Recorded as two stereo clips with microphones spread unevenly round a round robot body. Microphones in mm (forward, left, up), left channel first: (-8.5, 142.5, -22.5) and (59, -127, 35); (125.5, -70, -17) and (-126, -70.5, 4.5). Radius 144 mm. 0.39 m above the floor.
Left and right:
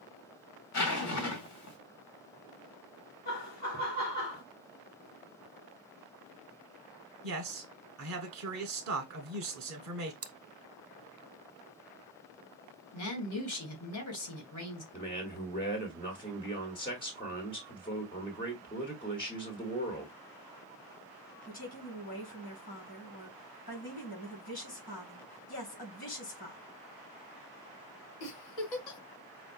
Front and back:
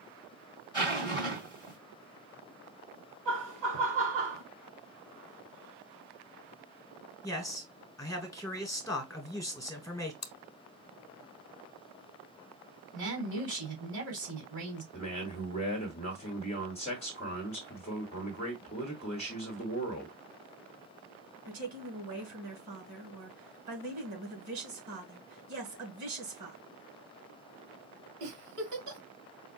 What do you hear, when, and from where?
0.7 s a zipper: 100° left, 1.8 m
3.2 s laughter: 155° left, 3 m
7.2 s a man speaking: 60° right, 1.6 m
10.2 s chewing: 35° right, 0.8 m
12.9 s a woman speaking: 115° left, 2.5 m
14.9 s a man speaking: 55° left, 1.5 m
21.5 s a woman speaking: 155° left, 2.5 m
28.2 s a giggle: 135° left, 4 m